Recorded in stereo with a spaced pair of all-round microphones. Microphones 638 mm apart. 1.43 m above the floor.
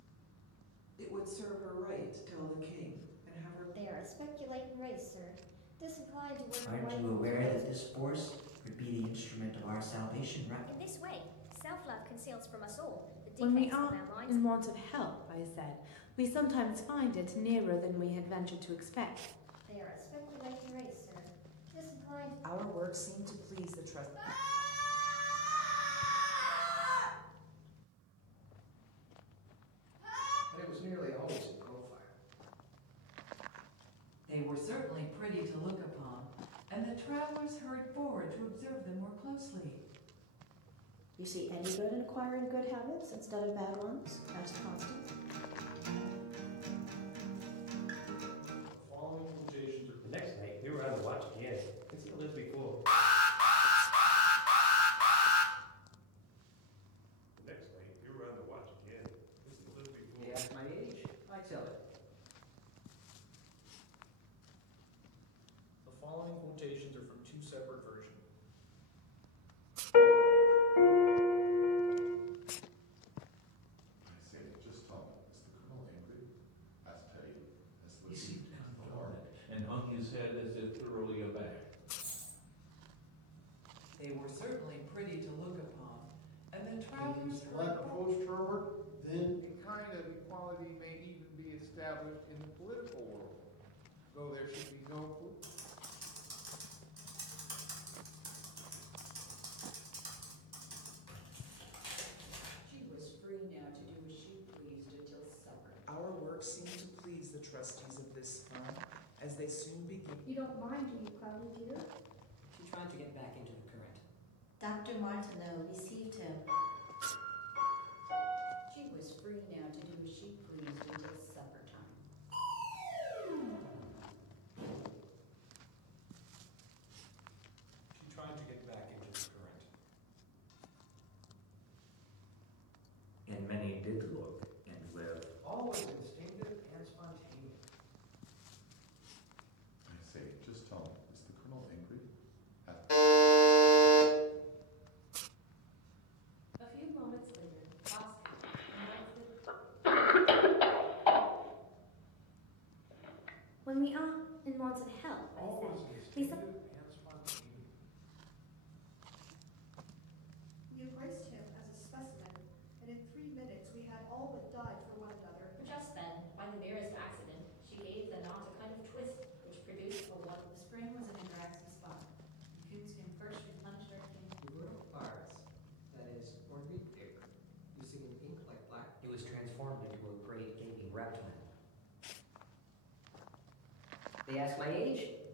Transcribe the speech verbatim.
It would serve her right to tell the king and have her... They are speculating rights, sir. This applied to where... Aren't you aware that this force would be the instrument of our salvation, right? In this way, self-love conceals from us all the when we are in want of help, I said, we sometimes find it nearer than we had ventured to expect. They are a speculating race, sir. This applied... Our work seemed to please the trust... But it was nearly always in profile. They were certainly pretty to look upon, and the travelers hurried forward to observe them more closely. You see any good in acquiring good habits instead of bad ones? asked Constance. The following quotations are... The next night, we were on the watch again. It's still as before. The next night, we were on the watch again. It's still as before. They ask my age, I tell it. The following quotations are from two separate versions. Head as if thoroughly abashed. They were certainly pretty to look upon, and the travelers heard approached Herbert, then a kind of equality may even be established in the political world, though there should be no proof. She was free now to do as she pleased until supper. Our work seemed to please the trustees of this fund, as they soon begin. You don't mind, do you, Cloudy, dear? She tried to get back into the current. Doctor Martineau received him. She was free now to do as she pleased until supper time. She tried to get back into the current. And many did look and live. Always instinctive and spontaneous. Just tell me, is the Colonel angry? At a few moments later, Oscar When we are in want of help, I said, we some... We embraced him as a specimen, and in three minutes we had all but died for one another. But just then, by the merest accident, she gave the knot a kind of twist, which produced a water. The spring was in a grassy spot. Coonskin first replenished our king. We were of bars, that is, ordinary paper, using an ink like black. It was transformed into a great gaping reptile. They asked my age.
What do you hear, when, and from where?
1.0 s a woman speaking: 5° left (ahead or behind), 1.5 m; by 3.6 s 45° right (ahead or behind), 1.6 m
3.8 s a woman speaking: 10° right (ahead or behind), 0.7 m
6.7 s a man speaking: 55° left (ahead or behind), 1.3 m
10.7 s a man speaking: 65° left (ahead or behind), 0.6 m
13.4 s a woman speaking: 75° left (ahead or behind), 0.5 m
19.7 s a woman speaking: 55° right (ahead or behind), 1.7 m
22.4 s a woman speaking: 5° right (ahead or behind), 0.7 m
24.2 s a shout: 45° right (ahead or behind), 1.6 m
30.5 s a man speaking: 35° right (ahead or behind), 1.2 m
34.3 s a woman speaking: 20° right (ahead or behind), 1.9 m
41.2 s a woman speaking: 5° right (ahead or behind), 0.7 m
44.0 s a guitar: 50° right (ahead or behind), 0.5 m
48.7 s a man speaking: 65° right (ahead or behind), 1.5 m
50.0 s a man speaking: 10° left (ahead or behind), 0.9 m
52.9 s an alarm: 45° left (ahead or behind), 0.5 m
57.4 s a man speaking: 75° right (ahead or behind), 0.8 m
60.2 s a man speaking: 20° right (ahead or behind), 0.8 m
65.9 s a man speaking: 60° left (ahead or behind), 0.9 m
69.9 s a piano: 55° left (ahead or behind), 0.6 m
74.0 s a man speaking: 35° right (ahead or behind), 1.1 m
78.1 s a man speaking: 80° right, 0.9 m
81.9 s a dropped coin: 40° right (ahead or behind), 2.0 m
84.0 s a woman speaking: 50° left (ahead or behind), 1.1 m
86.9 s a man speaking: 70° right (ahead or behind), 1.7 m
89.4 s a man speaking: 5° left (ahead or behind), 0.7 m
95.4 s typing on a keyboard: 40° right (ahead or behind), 0.9 m
101.1 s tearing paper: 10° left (ahead or behind), 1.3 m
102.7 s a woman speaking: 45° right (ahead or behind), 1.5 m
105.9 s a woman speaking: 20° left (ahead or behind), 0.7 m
110.3 s a woman speaking: 5° left (ahead or behind), 1.1 m
112.5 s a man speaking: 10° left (ahead or behind), 0.7 m
114.6 s a woman speaking: 40° left (ahead or behind), 1.0 m
116.5 s a piano: 40° right (ahead or behind), 2 m
118.7 s a woman speaking: 75° right (ahead or behind), 1.2 m
122.3 s crushing: 25° right (ahead or behind), 0.9 m
127.9 s a man speaking: 60° right (ahead or behind), 1.0 m
133.3 s a man speaking: 25° left (ahead or behind), 0.9 m
135.4 s a man speaking: 70° right (ahead or behind), 2 m
139.9 s a man speaking: 50° left (ahead or behind), 0.5 m
142.9 s a buzzer: 40° left (ahead or behind), 0.9 m
146.6 s a woman speaking: 75° right (ahead or behind), 1.9 m
148.2 s a cough: 50° left (ahead or behind), 0.6 m
153.7 s a woman speaking: 5° left (ahead or behind), 0.8 m
155.3 s a man speaking: 70° right (ahead or behind), 1.2 m
160.7 s a woman speaking: 55° right (ahead or behind), 2.0 m
165.6 s a woman speaking: 15° left (ahead or behind), 1.4 m
170.5 s a woman speaking: 85° right, 1.6 m
174.4 s a man speaking: 55° left (ahead or behind), 1.4 m
179.0 s a man speaking: 80° right, 1.1 m
184.3 s a man speaking: centre (ahead or behind), 1.3 m